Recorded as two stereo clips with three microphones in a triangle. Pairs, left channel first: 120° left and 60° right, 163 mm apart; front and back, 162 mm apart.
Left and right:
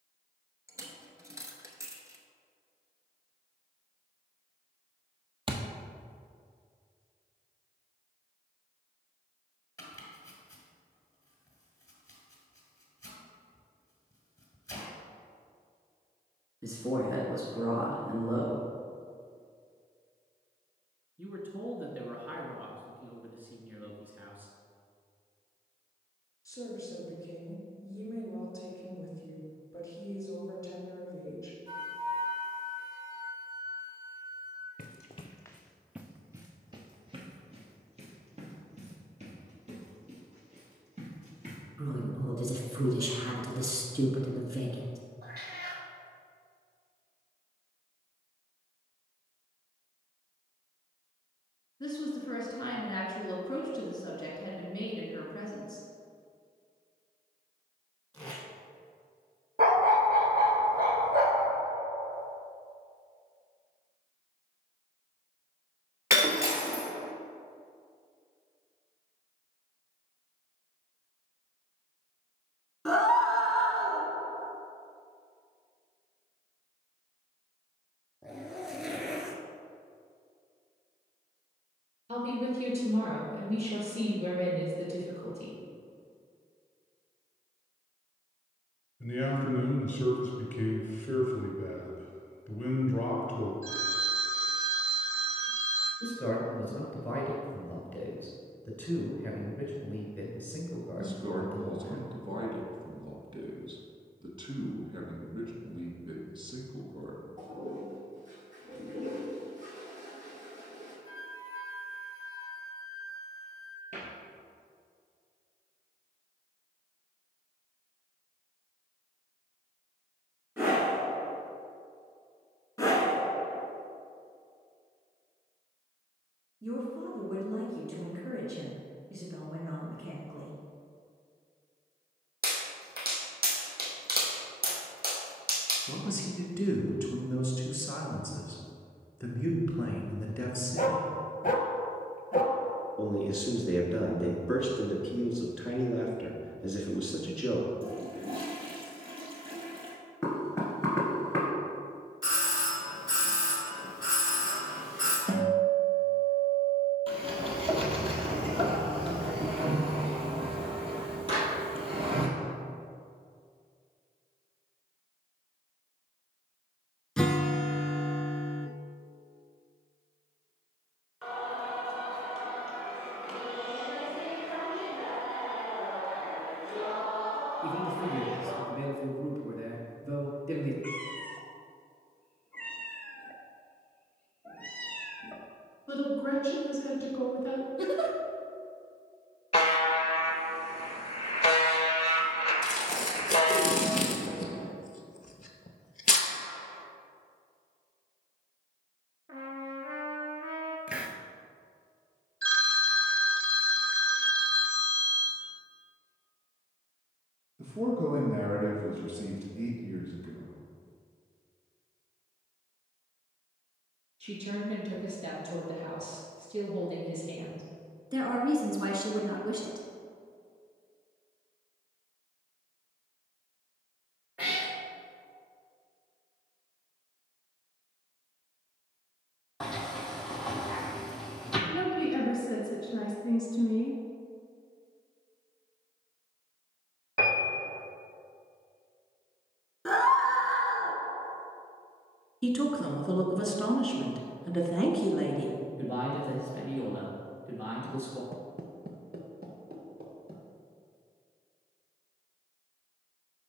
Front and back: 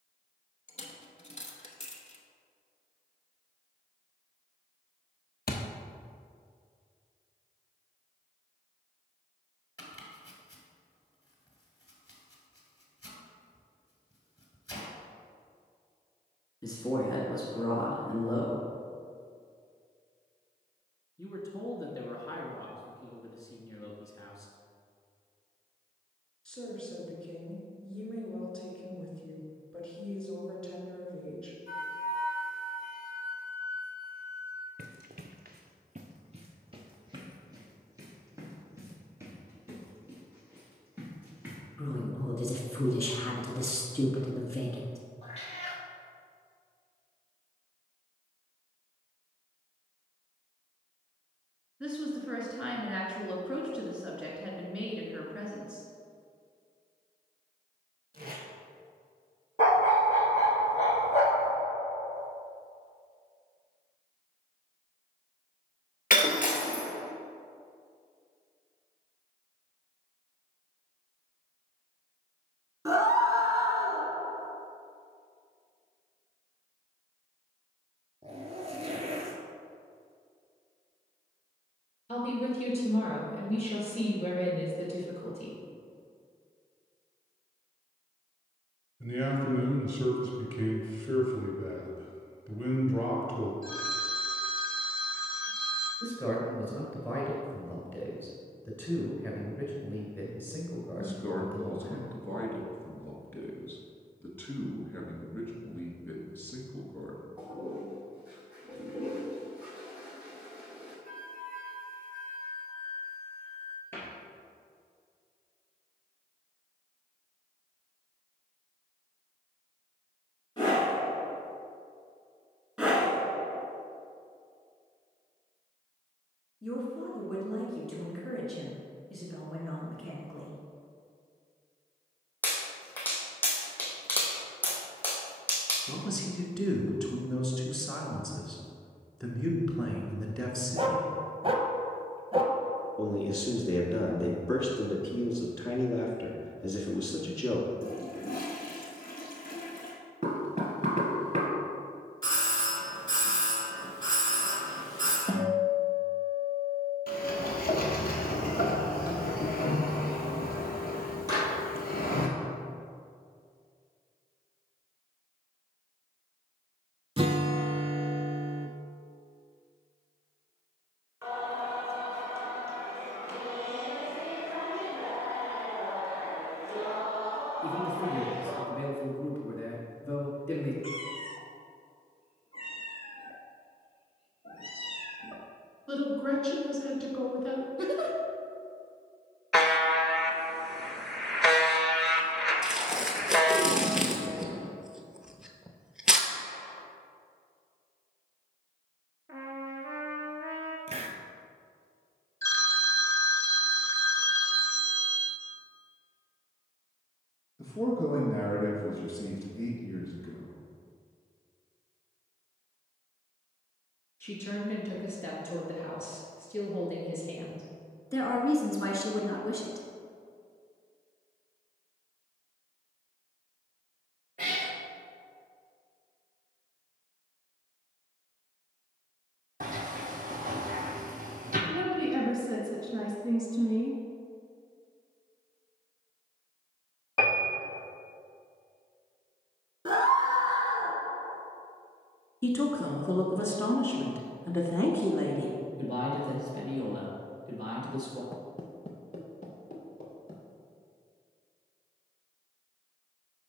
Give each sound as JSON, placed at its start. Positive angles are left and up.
{"t": 0.7, "sound": "a dropped coin", "azimuth_deg": 0, "distance_m": 0.7}
{"t": 5.5, "sound": "a thud", "azimuth_deg": -5, "distance_m": 0.9}
{"t": 9.8, "sound": "chopping", "azimuth_deg": 60, "distance_m": 1.4}
{"t": 16.6, "sound": "a man speaking", "azimuth_deg": -20, "distance_m": 1.3}
{"t": 21.2, "sound": "a man speaking", "azimuth_deg": -5, "distance_m": 1.1}
{"t": 26.4, "sound": "a woman speaking", "azimuth_deg": 80, "distance_m": 1.4}
{"t": 31.7, "sound": "a flute", "azimuth_deg": -5, "distance_m": 1.5}
{"t": 34.8, "sound": "running footsteps", "azimuth_deg": 160, "distance_m": 0.6}
{"t": 41.8, "sound": "a woman speaking", "azimuth_deg": -40, "distance_m": 1.3}
{"t": 45.2, "sound": "a cat meowing", "azimuth_deg": -50, "distance_m": 1.7}
{"t": 51.8, "sound": "a woman speaking", "azimuth_deg": 105, "distance_m": 1.3}
{"t": 58.1, "sound": "tape being pulled", "azimuth_deg": -160, "distance_m": 1.8}
{"t": 59.6, "sound": "a dog barking", "azimuth_deg": -40, "distance_m": 1.9}
{"t": 66.1, "sound": "breaking glass", "azimuth_deg": 5, "distance_m": 1.2}
{"t": 72.8, "sound": "a scream", "azimuth_deg": -155, "distance_m": 1.1}
{"t": 78.2, "sound": "a zipper", "azimuth_deg": -145, "distance_m": 0.8}
{"t": 82.1, "sound": "a woman speaking", "azimuth_deg": -30, "distance_m": 2.0}
{"t": 89.0, "sound": "a man speaking", "azimuth_deg": 55, "distance_m": 1.6}
{"t": 93.6, "sound": "a phone ringing", "azimuth_deg": -170, "distance_m": 1.5}
{"t": 96.0, "sound": "a man speaking", "azimuth_deg": 60, "distance_m": 1.8}
{"t": 101.0, "sound": "a man speaking", "azimuth_deg": -65, "distance_m": 1.2}
{"t": 107.4, "sound": "a toilet flushing", "azimuth_deg": -100, "distance_m": 2.5}
{"t": 111.0, "sound": "a flute", "azimuth_deg": 180, "distance_m": 1.3}
{"t": 113.9, "sound": "a cupboard door", "azimuth_deg": -70, "distance_m": 2.5}
{"t": 120.6, "sound": "a scream", "azimuth_deg": -5, "distance_m": 1.9}
{"t": 122.8, "sound": "a scream", "azimuth_deg": 105, "distance_m": 1.3}
{"t": 126.6, "sound": "a woman speaking", "azimuth_deg": -90, "distance_m": 1.7}
{"t": 132.4, "sound": "a pop", "azimuth_deg": -80, "distance_m": 1.5}
{"t": 135.9, "sound": "a man speaking", "azimuth_deg": 80, "distance_m": 1.1}
{"t": 140.8, "sound": "a dog barking", "azimuth_deg": 130, "distance_m": 0.8}
{"t": 143.0, "sound": "a man speaking", "azimuth_deg": 20, "distance_m": 1.1}
{"t": 147.8, "sound": "a toilet flushing", "azimuth_deg": -5, "distance_m": 1.6}
{"t": 150.2, "sound": "knocking", "azimuth_deg": -175, "distance_m": 1.3}
{"t": 152.2, "sound": "a doorbell", "azimuth_deg": -25, "distance_m": 2.0}
{"t": 155.3, "sound": "a guitar", "azimuth_deg": -55, "distance_m": 1.5}
{"t": 157.1, "sound": "a sliding door", "azimuth_deg": -10, "distance_m": 1.0}
{"t": 161.3, "sound": "a clap", "azimuth_deg": -115, "distance_m": 2.0}
{"t": 167.2, "sound": "a guitar", "azimuth_deg": -155, "distance_m": 0.5}
{"t": 171.2, "sound": "singing", "azimuth_deg": -140, "distance_m": 1.8}
{"t": 177.6, "sound": "a man speaking", "azimuth_deg": -45, "distance_m": 1.6}
{"t": 180.8, "sound": "a cat meowing", "azimuth_deg": 45, "distance_m": 0.6}
{"t": 185.9, "sound": "a woman speaking", "azimuth_deg": 80, "distance_m": 1.6}
{"t": 187.8, "sound": "a giggle", "azimuth_deg": -120, "distance_m": 0.9}
{"t": 189.5, "sound": "a buzzer", "azimuth_deg": 90, "distance_m": 0.9}
{"t": 192.6, "sound": "tape being pulled", "azimuth_deg": 95, "distance_m": 0.6}
{"t": 199.3, "sound": "a trumpet", "azimuth_deg": -120, "distance_m": 0.7}
{"t": 200.9, "sound": "a hiss", "azimuth_deg": -140, "distance_m": 0.6}
{"t": 202.4, "sound": "a phone ringing", "azimuth_deg": 45, "distance_m": 0.8}
{"t": 207.6, "sound": "a man speaking", "azimuth_deg": -60, "distance_m": 1.5}
{"t": 214.2, "sound": "a woman speaking", "azimuth_deg": -65, "distance_m": 1.9}
{"t": 218.1, "sound": "a woman speaking", "azimuth_deg": -45, "distance_m": 1.1}
{"t": 224.4, "sound": "a cat meowing", "azimuth_deg": -140, "distance_m": 1.7}
{"t": 229.6, "sound": "a sliding door", "azimuth_deg": -150, "distance_m": 0.9}
{"t": 231.7, "sound": "a woman speaking", "azimuth_deg": 145, "distance_m": 1.5}
{"t": 237.2, "sound": "a piano", "azimuth_deg": -60, "distance_m": 2.0}
{"t": 239.8, "sound": "a scream", "azimuth_deg": -155, "distance_m": 1.2}
{"t": 242.4, "sound": "a woman speaking", "azimuth_deg": 35, "distance_m": 1.1}
{"t": 245.8, "sound": "a man speaking", "azimuth_deg": -130, "distance_m": 2.0}
{"t": 248.3, "sound": "footsteps", "azimuth_deg": -80, "distance_m": 0.5}